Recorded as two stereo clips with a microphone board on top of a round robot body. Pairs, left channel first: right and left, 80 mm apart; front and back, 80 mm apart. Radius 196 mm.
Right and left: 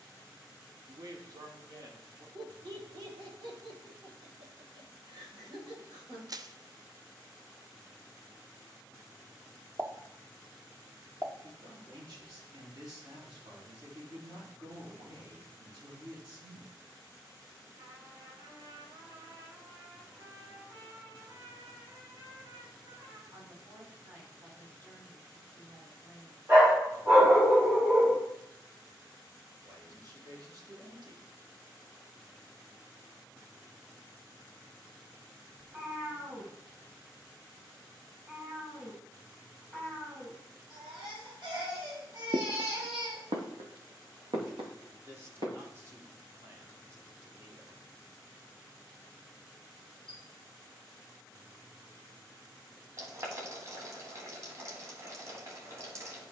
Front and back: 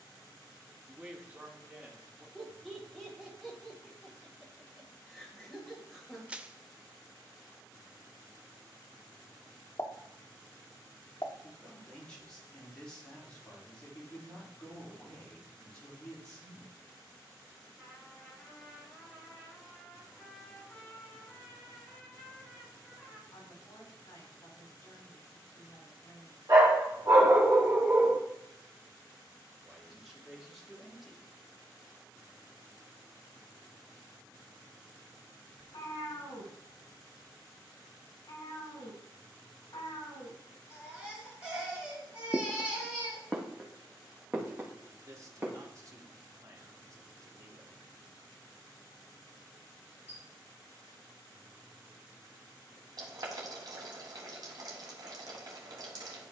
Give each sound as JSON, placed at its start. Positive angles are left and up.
{"t": 0.9, "sound": "a man speaking", "azimuth_deg": 110, "distance_m": 1.3}
{"t": 2.4, "sound": "laughter", "azimuth_deg": 90, "distance_m": 2.5}
{"t": 6.3, "sound": "crushing", "azimuth_deg": 105, "distance_m": 0.7}
{"t": 9.8, "sound": "a pop", "azimuth_deg": 45, "distance_m": 1.1}
{"t": 11.4, "sound": "a man speaking", "azimuth_deg": 75, "distance_m": 3.5}
{"t": 17.7, "sound": "a trumpet", "azimuth_deg": 80, "distance_m": 3.5}
{"t": 23.3, "sound": "a woman speaking", "azimuth_deg": 50, "distance_m": 3.5}
{"t": 26.5, "sound": "a dog barking", "azimuth_deg": 145, "distance_m": 2.5}
{"t": 29.6, "sound": "a man speaking", "azimuth_deg": 95, "distance_m": 2.5}
{"t": 35.6, "sound": "a cat meowing", "azimuth_deg": 30, "distance_m": 3.0}
{"t": 40.7, "sound": "a baby crying", "azimuth_deg": 105, "distance_m": 2.5}
{"t": 42.3, "sound": "footsteps", "azimuth_deg": 70, "distance_m": 0.7}
{"t": 44.9, "sound": "a man speaking", "azimuth_deg": 140, "distance_m": 1.8}
{"t": 50.1, "sound": "a squeak", "azimuth_deg": 125, "distance_m": 3.0}
{"t": 53.0, "sound": "boiling", "azimuth_deg": 140, "distance_m": 1.5}